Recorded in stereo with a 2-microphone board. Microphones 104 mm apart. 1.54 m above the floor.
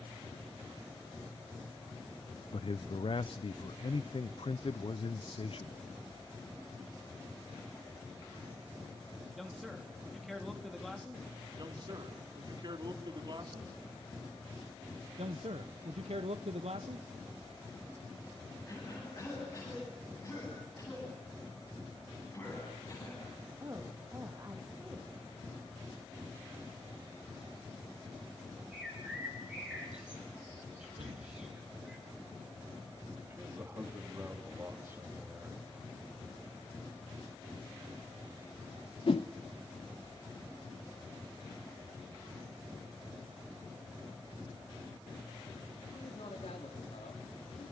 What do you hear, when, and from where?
2.5 s a man speaking: 60° left (ahead or behind), 0.6 m
9.4 s a man speaking: centre (ahead or behind), 4 m
11.6 s a man speaking: 45° right (ahead or behind), 3.5 m
15.2 s a man speaking: 85° right, 0.9 m
18.7 s a cough: 30° left (ahead or behind), 9.5 m
23.6 s a woman speaking: 25° right (ahead or behind), 2.5 m
28.7 s a bird: 10° right (ahead or behind), 9 m
31.0 s a thud: 60° right (ahead or behind), 4 m
33.3 s a man speaking: 20° right (ahead or behind), 3.5 m
39.1 s a whoosh: 60° left (ahead or behind), 0.6 m
46.0 s a man speaking: 80° left, 4 m